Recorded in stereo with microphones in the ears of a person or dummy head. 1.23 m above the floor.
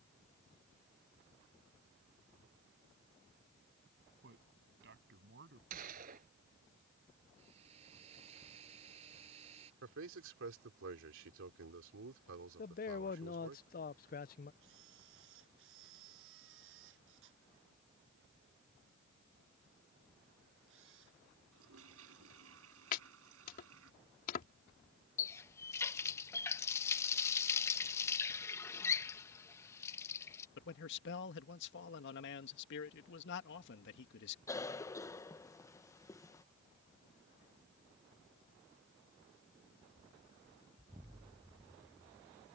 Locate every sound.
4.2 s a man speaking: 70° right (ahead or behind)
5.7 s a gunshot: 55° right (ahead or behind)
7.4 s a hair dryer: 40° right (ahead or behind)
9.8 s a man speaking: 80° right
12.6 s a man speaking: 45° left (ahead or behind)
14.6 s a camera shutter: 80° right
21.5 s a toilet flushing: 90° right
22.9 s chopping: 45° left (ahead or behind)
25.2 s a running tap: 10° left (ahead or behind)
30.6 s a man speaking: 65° left (ahead or behind)
34.5 s a cough: 20° left (ahead or behind)
40.8 s an explosion: 15° right (ahead or behind)